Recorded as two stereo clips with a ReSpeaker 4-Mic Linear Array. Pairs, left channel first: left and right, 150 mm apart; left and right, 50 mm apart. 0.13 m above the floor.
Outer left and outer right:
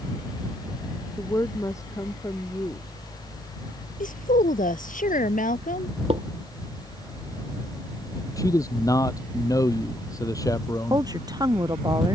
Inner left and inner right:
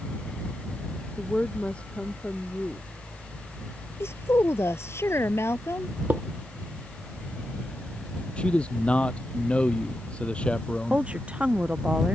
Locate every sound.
1.2 s a woman speaking: 20° left (ahead or behind)
4.0 s a woman speaking: 60° left (ahead or behind)
6.1 s dishes clattering: 40° right (ahead or behind)
8.4 s a man speaking: 25° left (ahead or behind)
10.9 s a woman speaking: 25° right (ahead or behind)